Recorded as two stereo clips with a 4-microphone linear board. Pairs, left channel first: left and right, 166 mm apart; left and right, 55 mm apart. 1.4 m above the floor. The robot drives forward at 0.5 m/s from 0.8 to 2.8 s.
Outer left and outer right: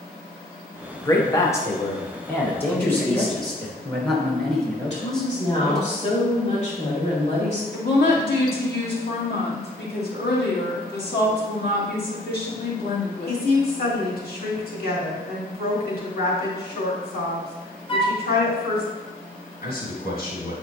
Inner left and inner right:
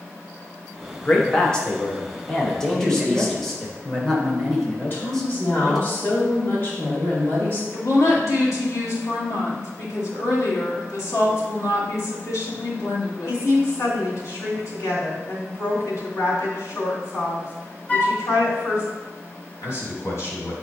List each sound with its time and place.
1.1 s a man speaking: 20° left (ahead or behind), 1.2 m; by 3.7 s 10° left (ahead or behind), 2 m
2.7 s a man speaking: 5° left (ahead or behind), 1.8 m
4.8 s a woman speaking: 40° left (ahead or behind), 3 m
7.7 s a woman speaking: 80° left, 2 m
13.3 s a woman speaking: 70° left (ahead or behind), 2.5 m
17.9 s a flute: 30° left (ahead or behind), 0.8 m
19.6 s a man speaking: 60° left (ahead or behind), 2.5 m